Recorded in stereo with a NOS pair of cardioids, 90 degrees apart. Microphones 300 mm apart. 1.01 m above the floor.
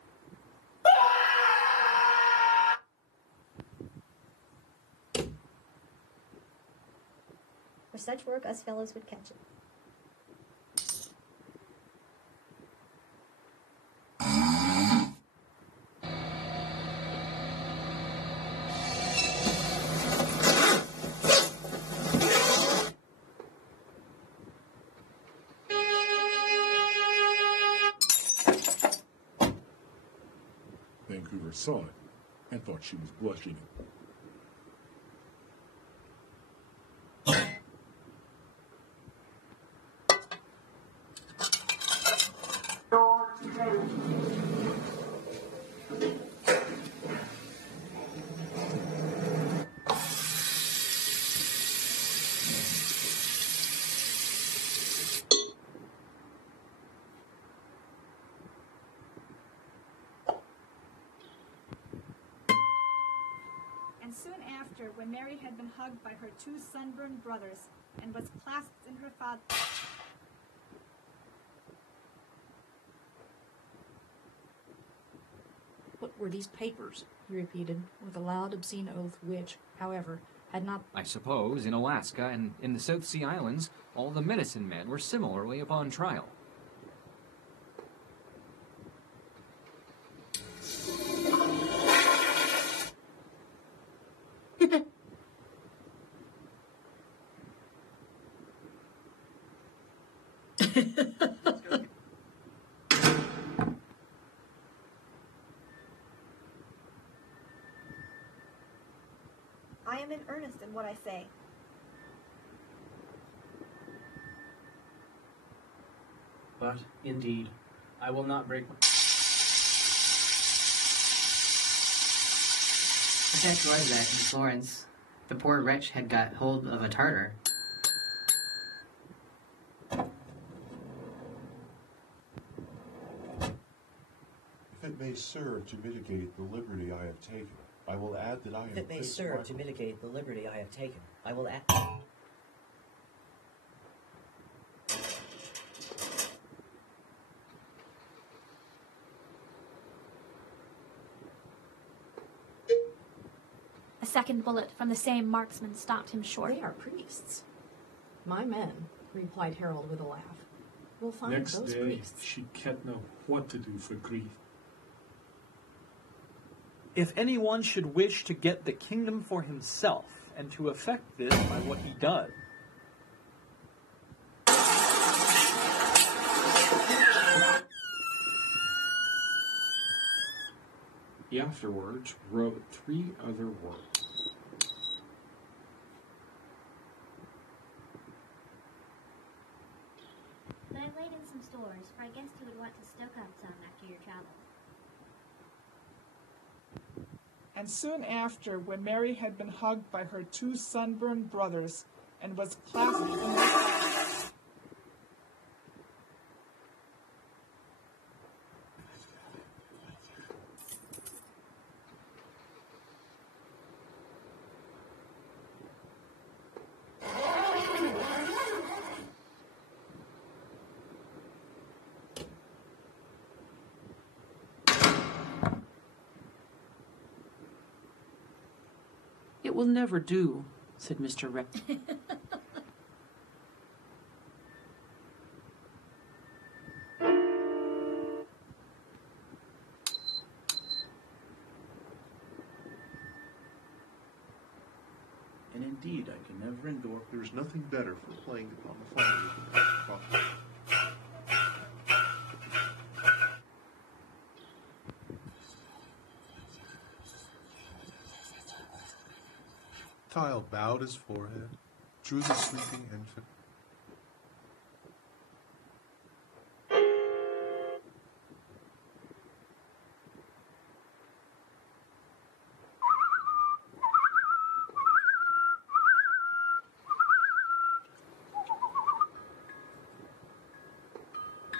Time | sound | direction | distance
0.8 | a scream | 25° left | 0.9 m
5.1 | a drawer | straight ahead | 0.7 m
7.9 | a woman speaking | 30° right | 1.2 m
10.8 | a dropped coin | 45° right | 1.1 m
14.2 | snoring | 60° right | 0.7 m
16.0 | sawing | 15° right | 1.1 m
19.5 | a zipper | 10° left | 0.8 m
25.7 | a violin | 30° right | 0.5 m
28.0 | breaking glass | 70° left | 0.7 m
29.4 | a door slam | 25° right | 1.4 m
31.1 | a man speaking | 55° right | 0.7 m
33.8 | knocking | 30° left | 0.8 m
37.3 | a clunk | 20° right | 0.5 m
40.1 | dishes clattering | 15° left | 0.8 m
42.9 | a sliding door | 35° right | 0.5 m
49.9 | a running tap | 65° right | 0.6 m
55.3 | a cowbell | 15° right | 0.7 m
60.3 | a pop | 50° right | 1.1 m
62.5 | a guitar | 40° left | 0.8 m
64.0 | a woman speaking | 60° right | 1.1 m
69.5 | a gunshot | 55° left | 0.7 m
76.0 | a woman speaking | straight ahead | 0.8 m
80.9 | a man speaking | 60° right | 0.5 m
90.3 | a toilet flushing | 35° left | 0.8 m
94.6 | a giggle | 40° left | 0.5 m
100.6 | a giggle | 45° left | 0.7 m
102.9 | a door slam | 50° right | 0.7 m
109.8 | a woman speaking | 15° right | 1.0 m
116.6 | a man speaking | 40° right | 1.2 m
118.8 | frying | 25° right | 1.4 m
123.3 | a man speaking | 40° right | 1.3 m
127.5 | a buzzer | 50° left | 0.9 m
129.9 | a sliding door | 15° right | 1.0 m
134.7 | a man speaking | 30° right | 1.3 m
138.7 | a man speaking | 30° right | 1.3 m
141.7 | a clunk | 25° right | 1.4 m
144.9 | a cupboard door | 25° right | 1.2 m
152.7 | a cowbell | 40° left | 0.9 m
154.0 | a woman speaking | 65° right | 0.6 m
156.4 | a woman speaking | 65° right | 1.0 m
161.2 | a man speaking | 45° right | 1.0 m
167.0 | a man speaking | 10° left | 0.6 m
171.3 | an explosion | 30° right | 1.3 m
174.5 | a baby crying | 60° right | 1.0 m
177.7 | a squeak | 5° left | 0.5 m
181.3 | a man speaking | 55° right | 1.1 m
183.9 | a squeak | 30° right | 1.2 m
190.7 | a woman speaking | 35° right | 1.3 m
197.6 | a woman speaking | 20° right | 0.7 m
202.7 | a toilet flushing | 10° left | 0.6 m
208.8 | whispering | 5° left | 0.6 m
210.6 | a dropped coin | 25° right | 1.4 m
217.0 | a zipper | 30° right | 1.3 m
222.2 | a drawer | straight ahead | 0.8 m
224.7 | a door slam | 65° left | 0.6 m
229.4 | a woman speaking | straight ahead | 0.7 m
231.5 | a giggle | 70° right | 0.8 m
237.0 | a piano | 50° right | 0.7 m
239.9 | a squeak | 60° right | 0.9 m
245.5 | a man speaking | 40° right | 0.8 m
247.1 | a man speaking | 40° right | 0.9 m
249.0 | hammering | 25° right | 1.2 m
255.3 | whispering | 20° right | 1.1 m
260.1 | a man speaking | 60° left | 0.7 m
262.2 | a drawer | 40° right | 1.1 m
266.7 | a piano | 45° right | 1.1 m
272.8 | a bird | 70° left | 0.7 m
279.1 | a bell | 40° left | 0.8 m